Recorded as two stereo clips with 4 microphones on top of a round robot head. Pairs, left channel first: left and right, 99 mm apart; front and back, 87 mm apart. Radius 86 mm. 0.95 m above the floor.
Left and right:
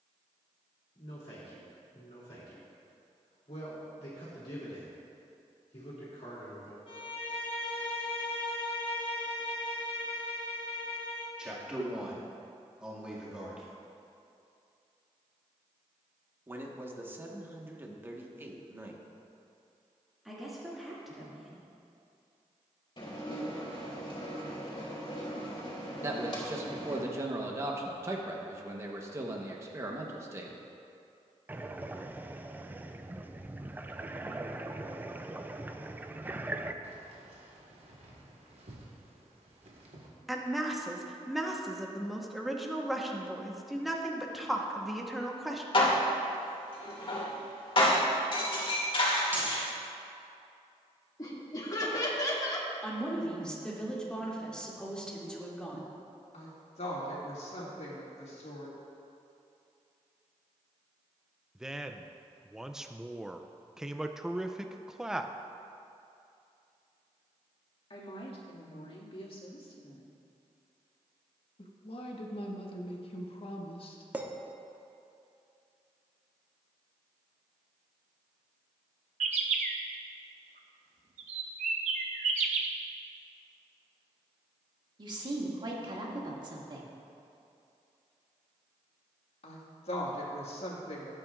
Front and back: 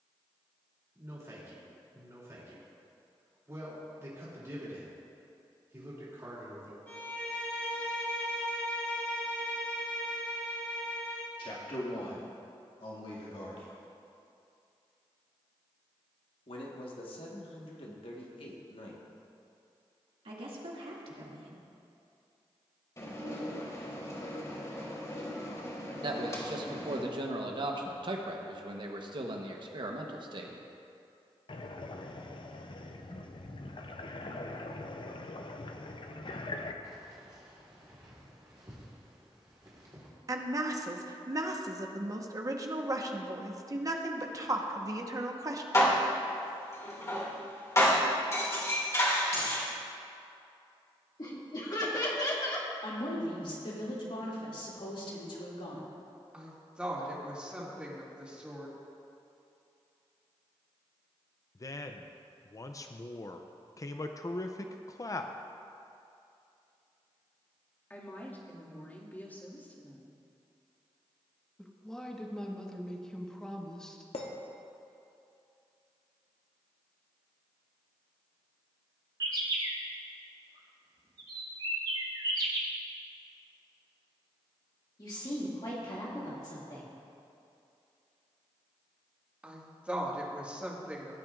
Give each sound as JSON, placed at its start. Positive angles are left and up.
{"t": 0.9, "sound": "a man speaking", "azimuth_deg": 125, "distance_m": 3.0}
{"t": 6.9, "sound": "a violin", "azimuth_deg": 70, "distance_m": 1.8}
{"t": 11.4, "sound": "a man speaking", "azimuth_deg": -10, "distance_m": 2.0}
{"t": 16.5, "sound": "a man speaking", "azimuth_deg": -20, "distance_m": 1.4}
{"t": 20.2, "sound": "a woman speaking", "azimuth_deg": -175, "distance_m": 2.0}
{"t": 23.0, "sound": "dishes clattering", "azimuth_deg": 50, "distance_m": 3.0}
{"t": 26.0, "sound": "a man speaking", "azimuth_deg": -150, "distance_m": 1.0}
{"t": 31.5, "sound": "breathing", "azimuth_deg": -20, "distance_m": 0.6}
{"t": 36.8, "sound": "keys jangling", "azimuth_deg": -115, "distance_m": 1.7}
{"t": 40.3, "sound": "a woman speaking", "azimuth_deg": -175, "distance_m": 1.0}
{"t": 45.7, "sound": "dishes clattering", "azimuth_deg": 60, "distance_m": 2.5}
{"t": 49.3, "sound": "a dropped coin", "azimuth_deg": -25, "distance_m": 3.5}
{"t": 51.2, "sound": "laughter", "azimuth_deg": 40, "distance_m": 2.0}
{"t": 52.8, "sound": "a woman speaking", "azimuth_deg": 10, "distance_m": 2.5}
{"t": 56.3, "sound": "a woman speaking", "azimuth_deg": 105, "distance_m": 2.5}
{"t": 61.5, "sound": "a man speaking", "azimuth_deg": -5, "distance_m": 0.5}
{"t": 67.9, "sound": "a woman speaking", "azimuth_deg": 70, "distance_m": 2.0}
{"t": 71.6, "sound": "a woman speaking", "azimuth_deg": 85, "distance_m": 1.4}
{"t": 74.1, "sound": "a clink", "azimuth_deg": -15, "distance_m": 0.9}
{"t": 79.2, "sound": "a bird", "azimuth_deg": -115, "distance_m": 0.6}
{"t": 85.0, "sound": "a woman speaking", "azimuth_deg": -50, "distance_m": 2.0}
{"t": 89.4, "sound": "a woman speaking", "azimuth_deg": 105, "distance_m": 1.9}